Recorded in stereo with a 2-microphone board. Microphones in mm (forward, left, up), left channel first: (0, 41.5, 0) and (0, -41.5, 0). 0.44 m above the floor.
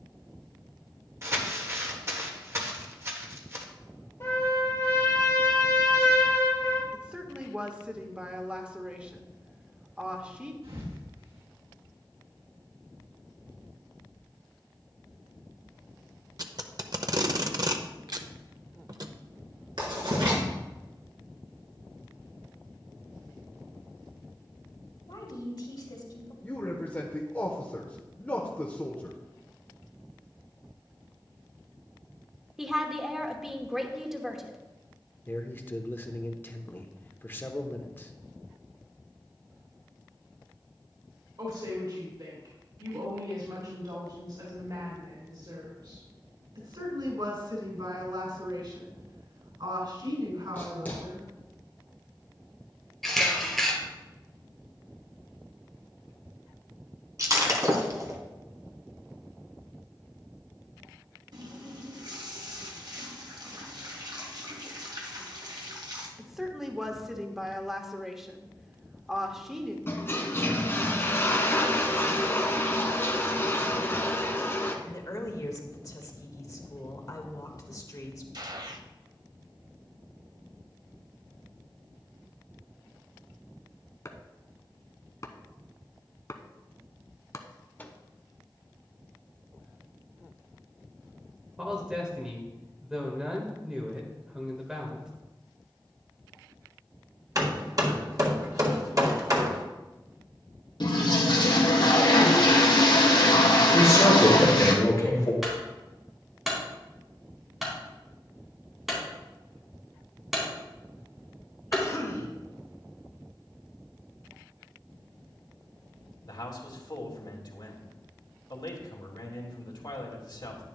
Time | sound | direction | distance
1.2 | crumpling | 35° right (ahead or behind) | 1.5 m
4.2 | a trumpet | 30° left (ahead or behind) | 3 m
6.9 | a woman speaking | 15° right (ahead or behind) | 1.2 m
10.6 | a thud | 85° right | 3.5 m
16.4 | tape being pulled | 50° right (ahead or behind) | 0.7 m
19.8 | writing | 70° right (ahead or behind) | 4 m
25.1 | a woman speaking | 55° left (ahead or behind) | 2.5 m
26.4 | a man speaking | 20° left (ahead or behind) | 1.0 m
32.6 | a woman speaking | 5° right (ahead or behind) | 1.0 m
35.3 | a man speaking | 25° left (ahead or behind) | 0.8 m
41.4 | a woman speaking | 60° right (ahead or behind) | 3 m
46.5 | a woman speaking | 65° right (ahead or behind) | 5 m
50.5 | writing | 20° left (ahead or behind) | 3 m
53.0 | a camera shutter | 5° left (ahead or behind) | 2 m
57.2 | breaking glass | 40° right (ahead or behind) | 1.5 m
61.3 | a running tap | 60° right (ahead or behind) | 1.8 m
66.2 | a woman speaking | 5° right (ahead or behind) | 1.1 m
69.9 | a toilet flushing | 30° left (ahead or behind) | 1.2 m
74.8 | a woman speaking | 45° left (ahead or behind) | 1.6 m
78.3 | a gunshot | 55° right (ahead or behind) | 0.8 m
84.0 | chopping | 40° left (ahead or behind) | 0.9 m
87.8 | a microwave | 20° left (ahead or behind) | 0.9 m
91.6 | a man speaking | 10° right (ahead or behind) | 1.5 m
97.3 | hammering | 45° right (ahead or behind) | 1.5 m
100.8 | a toilet flushing | 65° left (ahead or behind) | 2.5 m
103.7 | a man speaking | 45° left (ahead or behind) | 2 m
105.4 | a clunk | 5° right (ahead or behind) | 3.5 m
111.7 | a cough | 40° left (ahead or behind) | 2.5 m
116.3 | a man speaking | 60° left (ahead or behind) | 2 m